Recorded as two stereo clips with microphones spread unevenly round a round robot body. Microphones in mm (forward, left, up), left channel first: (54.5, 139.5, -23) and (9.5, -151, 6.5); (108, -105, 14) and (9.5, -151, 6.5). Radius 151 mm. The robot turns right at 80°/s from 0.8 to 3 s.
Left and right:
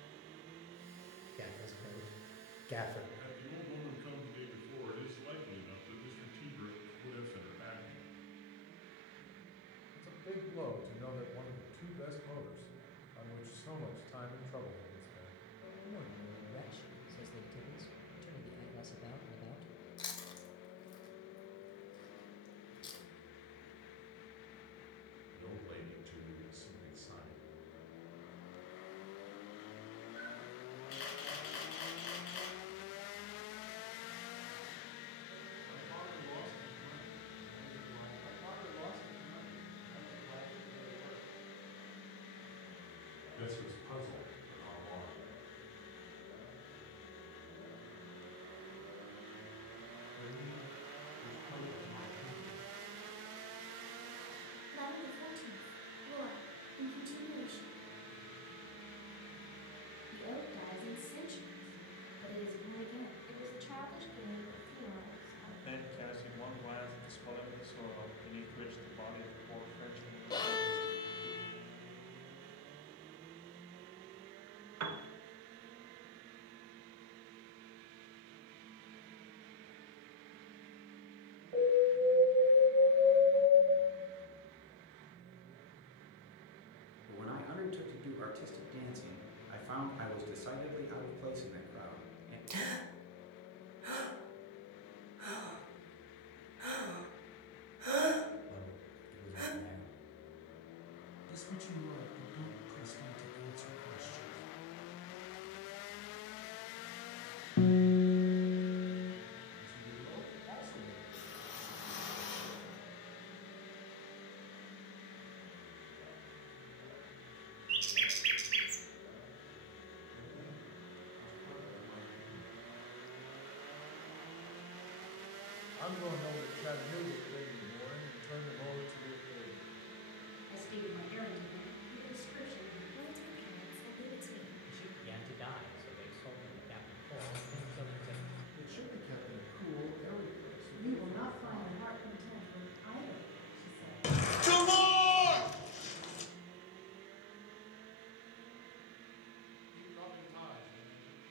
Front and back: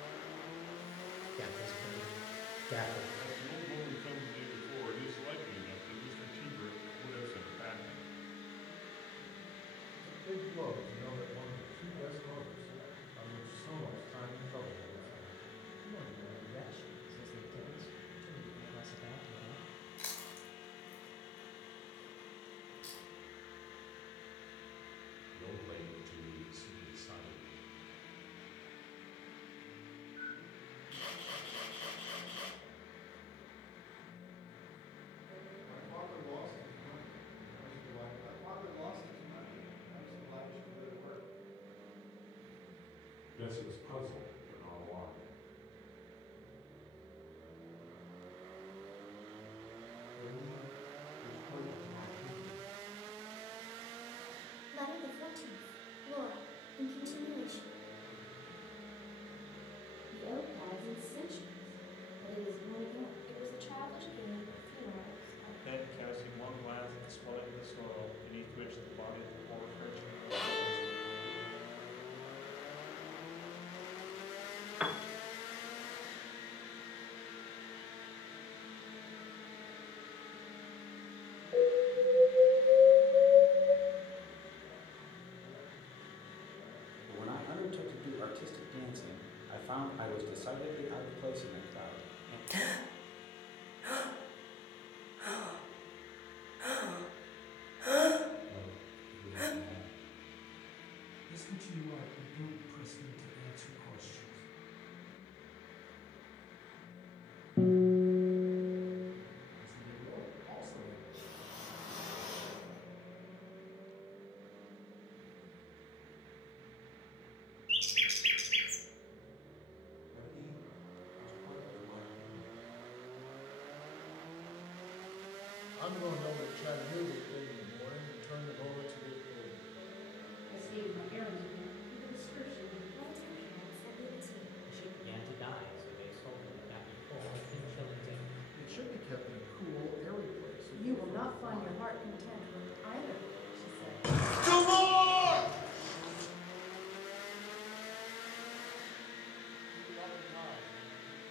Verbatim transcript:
Gafford's Gafford. After the old woman comes the day before, it is likely enough that Mister Tebrick would have sent it back. It's a big blow to know that one of the two best motors on which so much time and trouble was spent. You want to know the reaction, says the attendants. Tell me to know less about the back. No blame to the city side. This was puzzled for how long. Letter the fourteenth, Laura, in continuation. The oak has its centuries, but it is new again. It was a childish game of funerals. Then, casting one glance at the swelling of the soil beneath which the body of the poor Frenchman was. Artistic dancing, I found I was decidedly out of place in that crowd. Isn't you like the don't press me to answer questions? I'm going home to Chattanooga early in the morning and turn them over to the authorities. I stated my errand to him with a description of the relative parents of liberty. The sheep began to die, so they sold them back and forth in Philadelphia. It should be kept in a cool, airy place. You will not find your heart content with either, she said. Come on!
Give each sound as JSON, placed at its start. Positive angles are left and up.
{"t": 1.4, "sound": "a man speaking", "azimuth_deg": -85, "distance_m": 1.1}
{"t": 3.2, "sound": "a man speaking", "azimuth_deg": -60, "distance_m": 2.0}
{"t": 9.9, "sound": "a man speaking", "azimuth_deg": 145, "distance_m": 1.1}
{"t": 15.8, "sound": "a man speaking", "azimuth_deg": 95, "distance_m": 0.8}
{"t": 20.0, "sound": "chewing", "azimuth_deg": 80, "distance_m": 1.0}
{"t": 25.3, "sound": "a man speaking", "azimuth_deg": -135, "distance_m": 1.8}
{"t": 30.2, "sound": "a camera shutter", "azimuth_deg": 95, "distance_m": 4.0}
{"t": 35.7, "sound": "a man speaking", "azimuth_deg": 65, "distance_m": 2.0}
{"t": 38.2, "sound": "a man speaking", "azimuth_deg": 180, "distance_m": 2.0}
{"t": 43.4, "sound": "a man speaking", "azimuth_deg": 110, "distance_m": 3.5}
{"t": 50.2, "sound": "a man speaking", "azimuth_deg": 145, "distance_m": 3.0}
{"t": 54.7, "sound": "a woman speaking", "azimuth_deg": -130, "distance_m": 1.1}
{"t": 60.1, "sound": "a woman speaking", "azimuth_deg": 140, "distance_m": 2.0}
{"t": 63.3, "sound": "a woman speaking", "azimuth_deg": -10, "distance_m": 2.5}
{"t": 65.7, "sound": "a man speaking", "azimuth_deg": 15, "distance_m": 1.4}
{"t": 70.3, "sound": "a violin", "azimuth_deg": 125, "distance_m": 0.5}
{"t": 74.8, "sound": "a piano", "azimuth_deg": -85, "distance_m": 0.7}
{"t": 81.5, "sound": "an alarm", "azimuth_deg": -100, "distance_m": 2.5}
{"t": 87.1, "sound": "a man speaking", "azimuth_deg": -140, "distance_m": 1.6}
{"t": 92.5, "sound": "a gasp", "azimuth_deg": -95, "distance_m": 1.4}
{"t": 98.5, "sound": "a man speaking", "azimuth_deg": 135, "distance_m": 1.5}
{"t": 101.3, "sound": "a man speaking", "azimuth_deg": 50, "distance_m": 2.0}
{"t": 107.6, "sound": "a guitar", "azimuth_deg": 125, "distance_m": 0.6}
{"t": 109.6, "sound": "a man speaking", "azimuth_deg": 170, "distance_m": 1.6}
{"t": 111.1, "sound": "a whoosh", "azimuth_deg": 135, "distance_m": 1.7}
{"t": 117.7, "sound": "a bird", "azimuth_deg": -150, "distance_m": 1.0}
{"t": 120.1, "sound": "a man speaking", "azimuth_deg": -145, "distance_m": 1.9}
{"t": 125.8, "sound": "a man speaking", "azimuth_deg": 10, "distance_m": 1.5}
{"t": 130.5, "sound": "a woman speaking", "azimuth_deg": 85, "distance_m": 3.0}
{"t": 132.9, "sound": "a woman speaking", "azimuth_deg": 70, "distance_m": 1.1}
{"t": 134.7, "sound": "a man speaking", "azimuth_deg": 5, "distance_m": 1.1}
{"t": 137.2, "sound": "a squeak", "azimuth_deg": 55, "distance_m": 0.6}
{"t": 138.6, "sound": "a man speaking", "azimuth_deg": -80, "distance_m": 3.5}
{"t": 140.8, "sound": "a woman speaking", "azimuth_deg": -70, "distance_m": 1.3}
{"t": 144.0, "sound": "a shout", "azimuth_deg": 90, "distance_m": 1.0}
{"t": 149.7, "sound": "a man speaking", "azimuth_deg": -130, "distance_m": 1.4}